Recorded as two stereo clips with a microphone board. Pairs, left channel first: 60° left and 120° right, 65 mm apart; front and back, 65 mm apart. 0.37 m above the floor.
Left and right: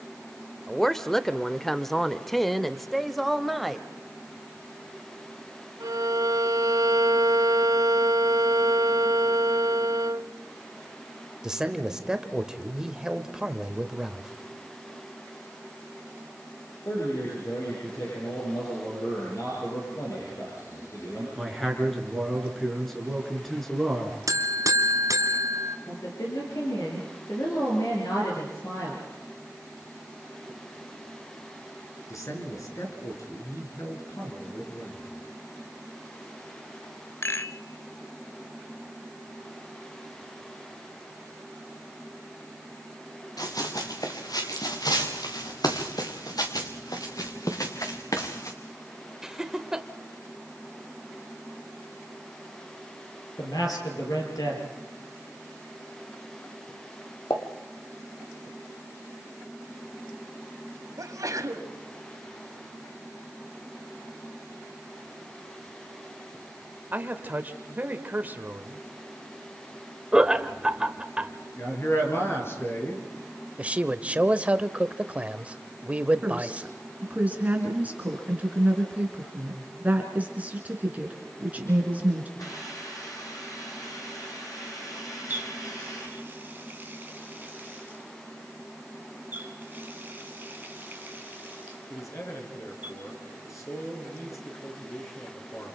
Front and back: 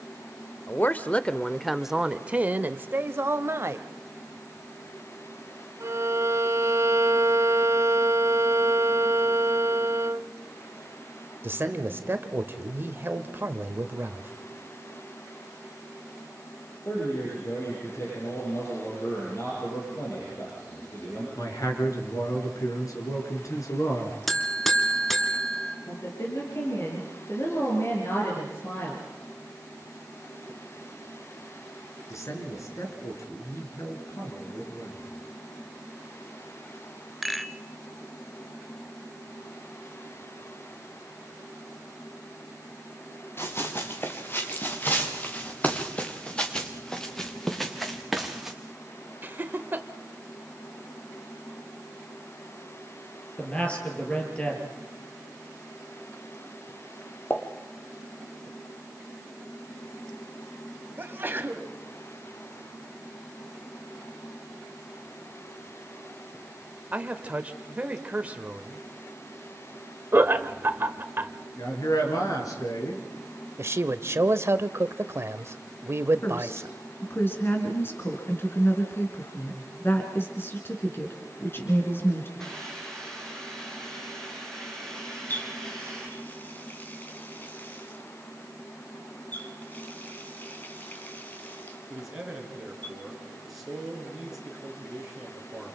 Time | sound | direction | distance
0.7 | a woman speaking | 20° right | 1.0 m
5.8 | a violin | 140° right | 0.7 m
11.4 | a man speaking | 165° left | 1.6 m
16.9 | a man speaking | 35° left | 10 m
21.4 | a man speaking | 25° right | 5 m
24.3 | a buzzer | 90° right | 1.8 m
25.9 | a woman speaking | 40° left | 6 m
32.1 | a man speaking | 30° left | 4.5 m
37.2 | a rattle | 90° left | 0.7 m
43.4 | running footsteps | 50° left | 4 m
49.2 | laughter | 165° left | 1.5 m
53.4 | a man speaking | 70° left | 7 m
57.3 | a pop | 55° left | 2.5 m
61.0 | a sneeze | 130° right | 2.5 m
66.9 | a man speaking | 140° right | 1.7 m
70.1 | laughter | 175° left | 1.6 m
71.6 | a man speaking | 10° left | 6 m
73.6 | a man speaking | straight behind | 1.1 m
76.2 | a woman speaking | 55° right | 4 m
82.4 | a hiss | 80° left | 6.5 m
85.3 | a running tap | 60° right | 2.5 m
91.9 | a man speaking | 95° left | 6 m